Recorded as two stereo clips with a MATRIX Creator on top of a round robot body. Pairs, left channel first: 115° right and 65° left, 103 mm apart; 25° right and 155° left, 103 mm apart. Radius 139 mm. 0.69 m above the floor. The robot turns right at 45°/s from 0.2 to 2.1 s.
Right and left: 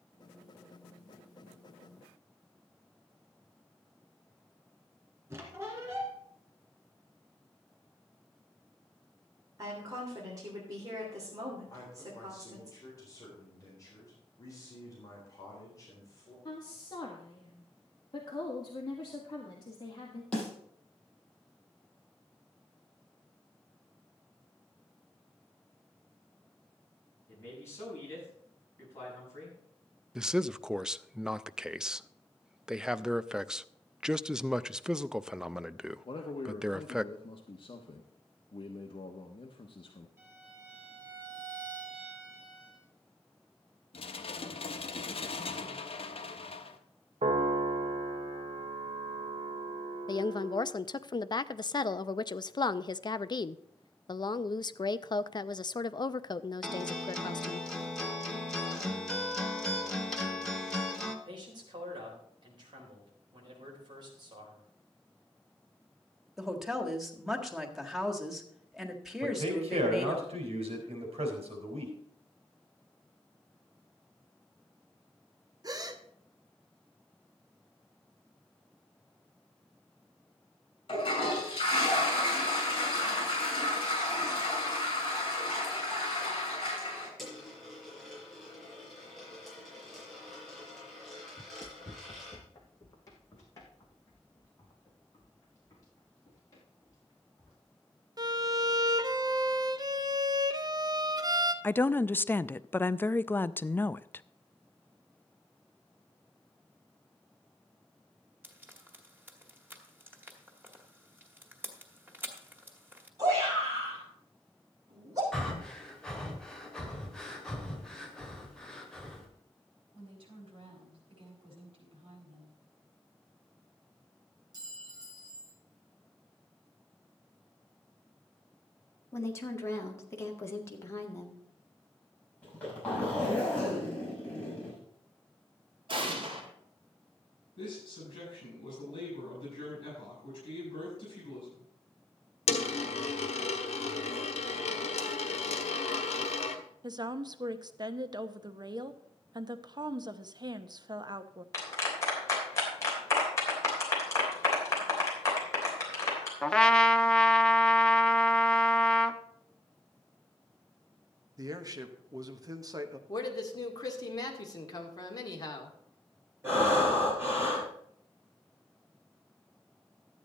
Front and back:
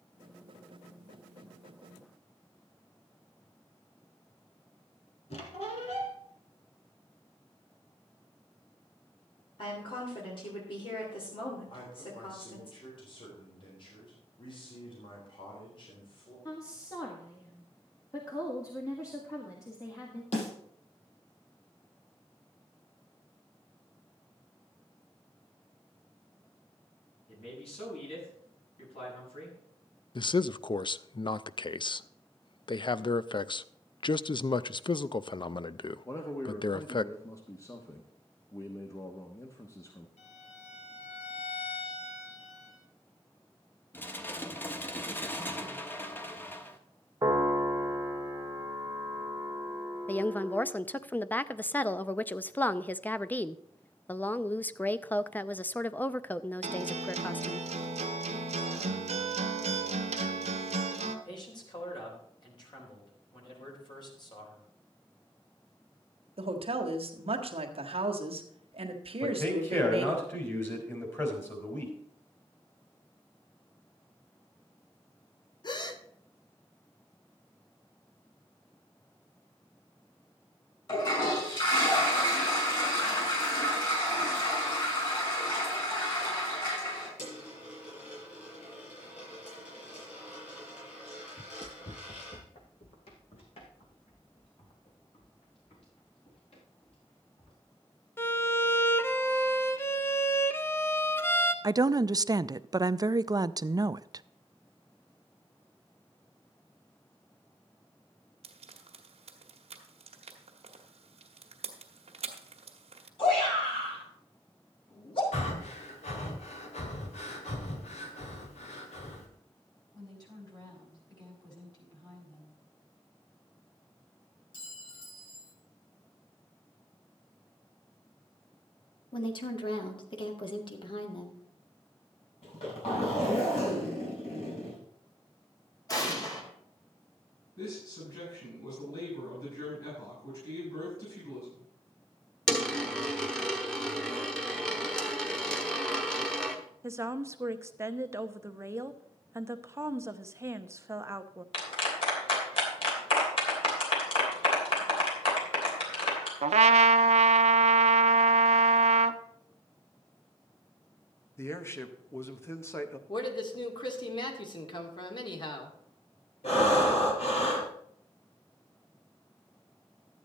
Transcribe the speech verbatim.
I am confident he would be here at this moment, said Constance. I put my signature to certain indentures, received my pottage and full. How sorry I am. But colds were never so prevalent as they have been. It may be so, Edith, replied Humphrey. This is, of course, not the case. They have their effects just as much as physical phenomena do, Whatever we but their effect must be something. We may draw wrong inferences from. The young von Borsland took from the back of the settle over which it was flung his gabardine, the long, loose gray cloak that was a sort of overcoat in those days of queer costume. Patience colored up and trembled when Edward first saw her. The hotel is much like the houses and appears but take to care made not to use it in the presence of the weak. I don't understand it, but I'm very glad to know it. When they turned round, the gap was empty behind them. When they turned round, the gap was empty behind them. This subjection was the labor of the German epoch which gave birth to feudalism. His arms were extended over the rail, and the palms of his hands fell outward. The airship was within sight of... Where did this new Christy Mathewson come from, anyhow?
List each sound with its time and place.
5.3 s a squeak: straight ahead, 2 m
9.6 s a woman speaking: 10° left, 3 m
11.7 s a man speaking: 55° right, 4 m
16.4 s a woman speaking: 70° right, 2.0 m
20.3 s a snare drum: 30° right, 7 m
27.3 s a man speaking: 50° right, 6 m
30.1 s a man speaking: 15° right, 0.5 m
36.0 s a man speaking: 80° right, 1.2 m
40.2 s a violin: straight ahead, 4 m
43.9 s dishes clattering: 90° right, 1.1 m
47.2 s a piano: 95° left, 1.2 m
50.1 s a woman speaking: 90° right, 0.6 m
56.6 s a guitar: 160° left, 1.2 m
61.2 s a man speaking: 25° left, 4 m
66.4 s a woman speaking: 155° left, 1.6 m
69.2 s a man speaking: 45° left, 3.5 m
75.6 s a gasp: 20° left, 1.1 m
80.9 s a toilet flushing: 70° right, 6 m
87.2 s a dropped coin: 25° right, 6.5 m
91.4 s running footsteps: 60° right, 0.7 m; by 97.6 s 55° right, 6 m
98.2 s a violin: 35° left, 0.9 m
101.6 s a woman speaking: 175° right, 0.5 m
108.4 s frying: 140° left, 1.6 m
113.2 s a shout: 10° left, 7 m
115.3 s breathing: 30° right, 1.8 m
119.9 s a woman speaking: 30° left, 4.5 m
124.5 s a clink: 15° left, 3 m
129.1 s a woman speaking: 50° right, 2.0 m
132.4 s a zipper: 35° right, 6 m
135.9 s an explosion: 30° left, 2.5 m
137.6 s a man speaking: 70° right, 8 m
142.5 s a dropped coin: 105° right, 1.3 m
146.8 s a woman speaking: 100° left, 0.9 m
151.5 s a clap: 50° right, 3.5 m
156.4 s a trumpet: 165° left, 0.5 m
161.4 s a man speaking: 30° left, 1.4 m
163.1 s a man speaking: 60° right, 2 m
166.4 s breathing: straight ahead, 7.5 m